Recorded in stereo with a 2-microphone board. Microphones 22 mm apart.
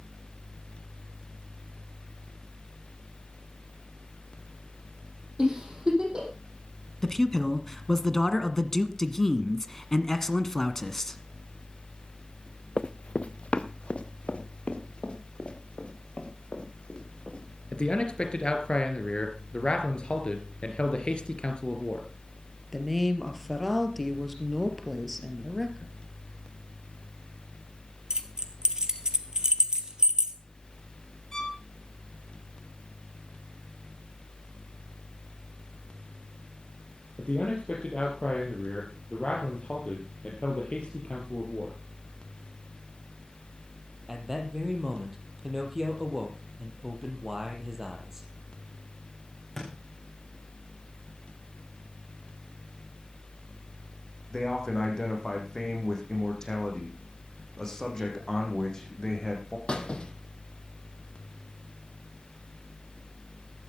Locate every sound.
5.4 s a giggle: 40° right (ahead or behind), 6 m
7.0 s a man speaking: 20° left (ahead or behind), 1.6 m
12.8 s running footsteps: 50° left (ahead or behind), 0.8 m; by 17.4 s 55° left (ahead or behind), 6.5 m
17.7 s a man speaking: 55° left (ahead or behind), 3 m
22.7 s a woman speaking: 5° left (ahead or behind), 2.5 m
28.1 s keys jangling: 40° right (ahead or behind), 2.0 m
31.3 s a violin: 30° left (ahead or behind), 3.5 m
37.2 s a man speaking: 65° left (ahead or behind), 3 m
44.1 s a man speaking: 20° right (ahead or behind), 4 m
49.6 s a thud: 15° left (ahead or behind), 7 m
54.3 s a man speaking: 30° left (ahead or behind), 6.5 m
59.7 s a squeak: 50° left (ahead or behind), 1.7 m